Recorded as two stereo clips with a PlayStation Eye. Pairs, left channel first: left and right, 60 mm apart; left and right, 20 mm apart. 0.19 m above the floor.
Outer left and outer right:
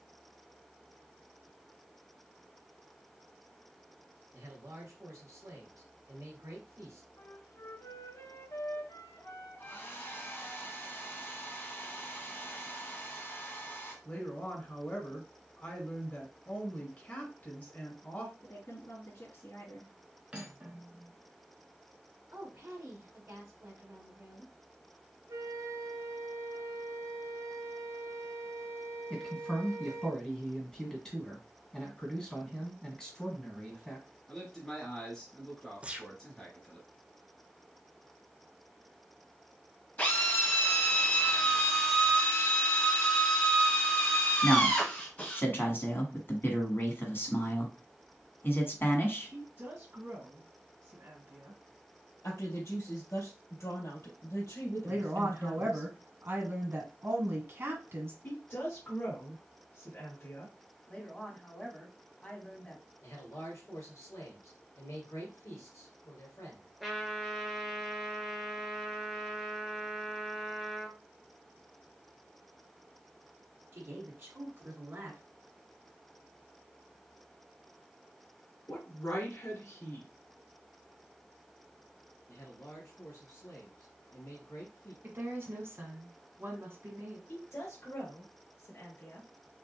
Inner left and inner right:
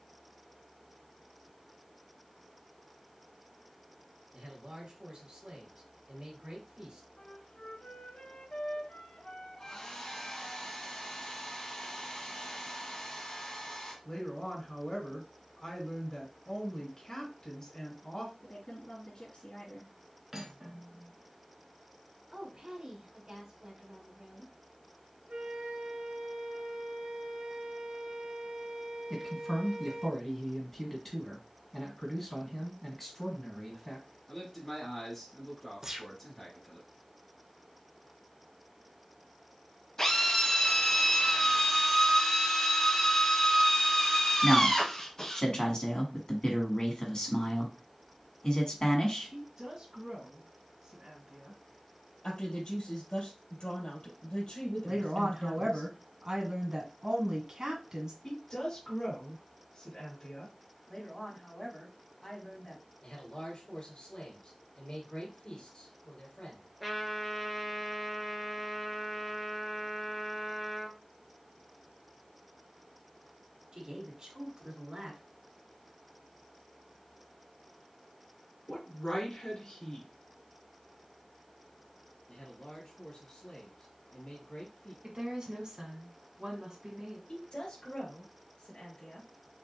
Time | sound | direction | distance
4.3 | a man speaking | 50° right (ahead or behind) | 2.5 m
7.2 | a flute | 60° left (ahead or behind) | 0.9 m
9.6 | a hair dryer | 40° left (ahead or behind) | 1.1 m
14.1 | a woman speaking | 35° left (ahead or behind) | 2.0 m
18.4 | a woman speaking | 45° left (ahead or behind) | 3 m
20.3 | cutlery clinking | 20° right (ahead or behind) | 1.4 m
22.3 | a woman speaking | 50° right (ahead or behind) | 1.9 m
25.3 | a flute | 65° right (ahead or behind) | 1.3 m
29.1 | a man speaking | 10° left (ahead or behind) | 1.6 m
34.3 | a man speaking | 5° left (ahead or behind) | 1.1 m
35.8 | a gunshot | 20° right (ahead or behind) | 0.6 m
40.0 | a drill | 30° left (ahead or behind) | 1.7 m
44.4 | a man speaking | 40° left (ahead or behind) | 1.3 m
49.3 | a woman speaking | 20° right (ahead or behind) | 2 m
52.2 | a woman speaking | 65° left (ahead or behind) | 3.5 m
54.8 | a woman speaking | 40° right (ahead or behind) | 1.3 m
58.2 | a woman speaking | 35° left (ahead or behind) | 1.8 m
60.9 | a woman speaking | 20° left (ahead or behind) | 1.3 m
63.0 | a man speaking | 55° left (ahead or behind) | 3 m
66.8 | a trumpet | 5° right (ahead or behind) | 1.1 m
73.7 | a woman speaking | 40° right (ahead or behind) | 2.5 m
78.7 | a woman speaking | 50° left (ahead or behind) | 2 m
82.3 | a man speaking | 60° left (ahead or behind) | 3 m
85.0 | a woman speaking | 40° right (ahead or behind) | 1.4 m
87.3 | a woman speaking | 55° left (ahead or behind) | 3.5 m